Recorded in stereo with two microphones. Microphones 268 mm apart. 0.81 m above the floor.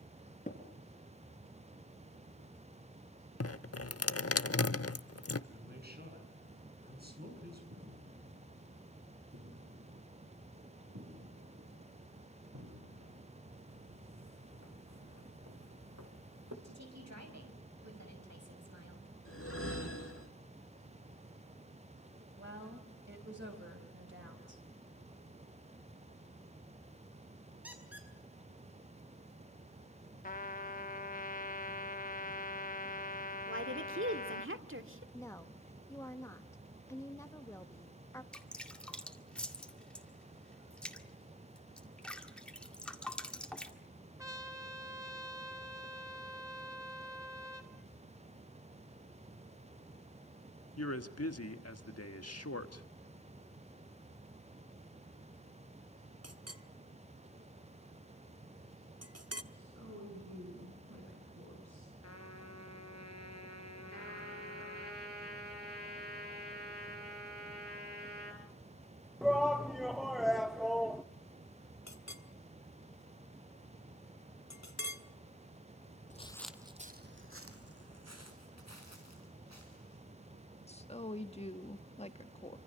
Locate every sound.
0.5 s tapping: 30° left (ahead or behind), 3 m
3.4 s dripping: 60° left (ahead or behind), 0.7 m
5.5 s a man speaking: 35° right (ahead or behind), 7.5 m
7.7 s footsteps: 55° right (ahead or behind), 6.5 m; by 13.4 s 75° right (ahead or behind), 8.5 m
13.5 s footsteps: 70° right (ahead or behind), 3 m; by 16.5 s 80° right, 4 m
16.6 s a woman speaking: 80° right, 6 m
19.2 s a whoosh: 55° left (ahead or behind), 4 m
22.4 s a woman speaking: 45° right (ahead or behind), 4 m
27.6 s a squeak: 5° right (ahead or behind), 4.5 m
30.2 s a trumpet: 30° left (ahead or behind), 0.6 m
33.5 s a woman speaking: 50° right (ahead or behind), 1.8 m
35.1 s a woman speaking: 10° left (ahead or behind), 1.3 m
38.3 s dripping: 5° left (ahead or behind), 2.0 m
44.2 s a trumpet: 10° right (ahead or behind), 3.5 m
50.8 s a man speaking: 65° left (ahead or behind), 1.5 m
56.2 s a clink: 65° right (ahead or behind), 1.1 m
59.5 s a woman speaking: 70° right (ahead or behind), 7.5 m
62.0 s a trumpet: 75° left (ahead or behind), 2.5 m
63.9 s a trumpet: 35° right (ahead or behind), 6.5 m
69.2 s a shout: centre (ahead or behind), 0.6 m
71.9 s a clink: 85° left, 1.6 m
76.1 s footsteps: 25° left (ahead or behind), 1.2 m; by 80.0 s 80° right, 5.5 m
80.7 s a woman speaking: 25° left (ahead or behind), 1.2 m